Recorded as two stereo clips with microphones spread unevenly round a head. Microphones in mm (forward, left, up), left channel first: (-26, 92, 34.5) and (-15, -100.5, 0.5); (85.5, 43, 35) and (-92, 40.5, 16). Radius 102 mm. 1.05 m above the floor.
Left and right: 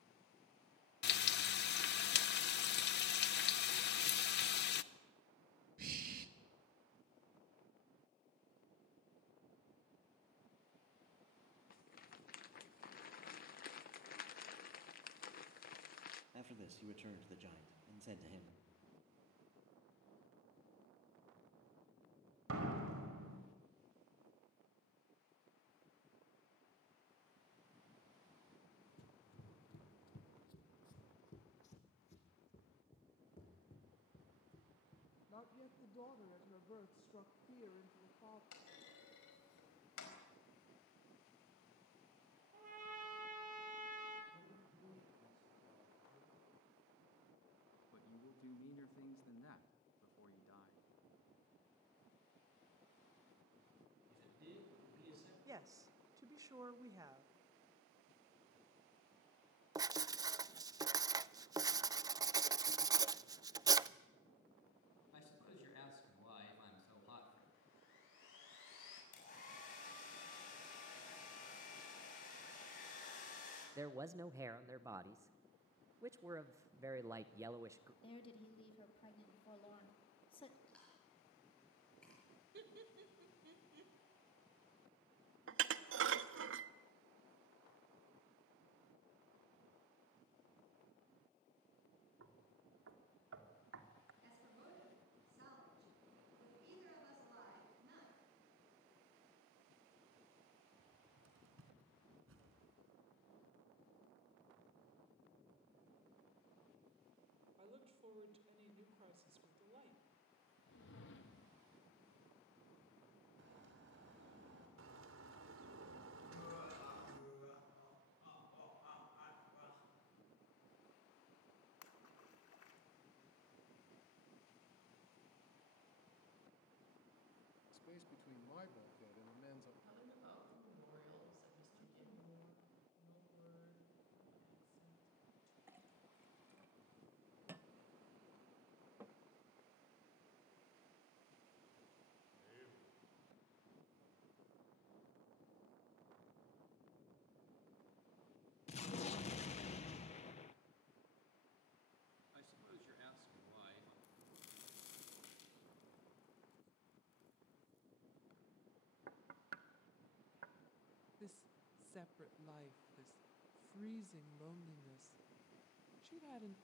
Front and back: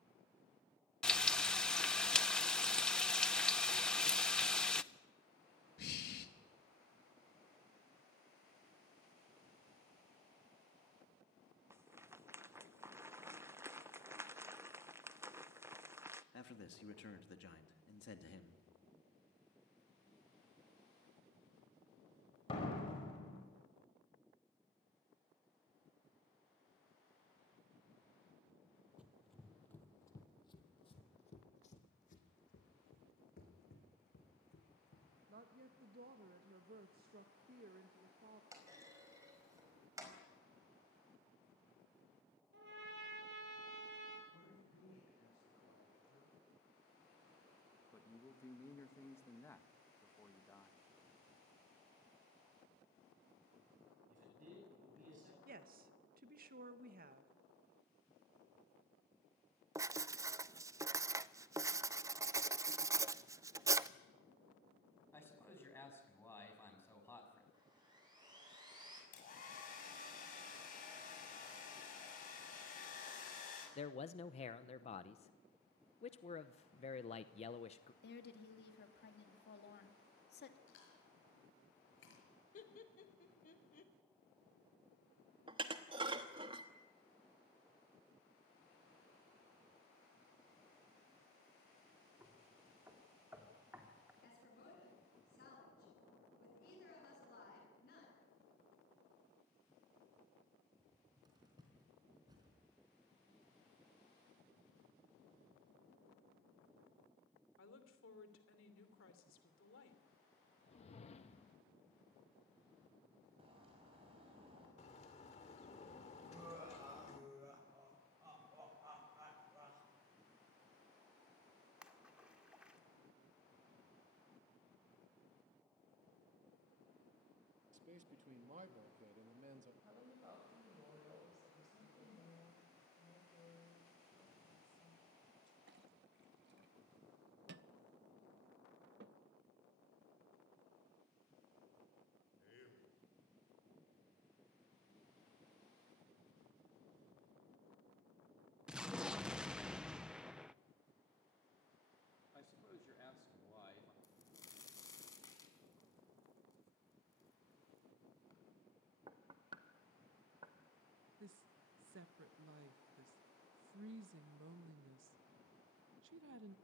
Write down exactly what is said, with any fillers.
After this, he returned to the giant and said to him, Not yet the daughter at her birth struck fear into the father. But you will do meaner things than that before you die. Yes, to be sure we have. I suppose you're asking why I'm so hot, friend. There was no hair on their bodies, which were of very light yellowish. Gr- there did he leave her pregnant and forlorn. Such. I looked forward to any new crisis with delight. Space between my bulkhead and the men's... I suppose you're asking why. This separate life, this freezing loneliness, she'd had an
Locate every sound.
1.0 s frying: 90° left, 0.8 m
5.8 s breathing: 40° right, 1.3 m
11.7 s a rattle: 120° left, 0.9 m
16.3 s a man speaking: 30° right, 2 m
22.5 s a door slam: 65° right, 5 m
29.0 s running footsteps: 95° left, 1.8 m; by 35.1 s 25° left, 5 m
35.3 s a woman speaking: 155° left, 1.3 m
38.5 s a clunk: 110° left, 5 m
42.5 s a trumpet: 135° right, 4 m
44.3 s a woman speaking: 10° right, 4.5 m
47.9 s a man speaking: 80° left, 1.7 m
54.1 s a man speaking: 125° right, 9.5 m
55.5 s a woman speaking: 150° right, 1.2 m
59.8 s writing: 125° right, 0.5 m
65.1 s a man speaking: 80° left, 6.5 m
67.5 s sawing: 115° left, 8 m
69.1 s a hair dryer: 40° left, 7.5 m
73.8 s a man speaking: 35° right, 0.8 m
78.0 s a woman speaking: 25° left, 2.5 m
80.7 s chewing: 10° left, 6.5 m
82.5 s laughter: 50° right, 1.3 m
85.5 s dishes clattering: 110° right, 1.0 m
92.2 s knocking: 100° right, 2.5 m
94.2 s a woman speaking: 50° right, 9.5 m
100.8 s a cupboard door: 105° right, 4 m
107.6 s a woman speaking: 25° right, 3 m
110.7 s a whoosh: 55° left, 1.0 m
113.4 s a bird: 115° right, 6 m
114.8 s a bird: 60° right, 2.0 m
116.2 s laughter: 110° left, 7 m
121.8 s a splash: 95° left, 1.8 m
127.7 s a man speaking: 135° left, 1.5 m
129.8 s a woman speaking: 105° right, 6.5 m
131.7 s a woman speaking: 65° left, 5.5 m
135.7 s a clink: 170° right, 0.5 m
142.4 s a man speaking: 10° left, 4 m
148.7 s an explosion: 115° left, 0.7 m
152.3 s a man speaking: 75° right, 2.5 m
154.0 s a crack: 70° left, 4 m
159.1 s knocking: 115° right, 1.0 m
161.2 s a woman speaking: 175° right, 0.8 m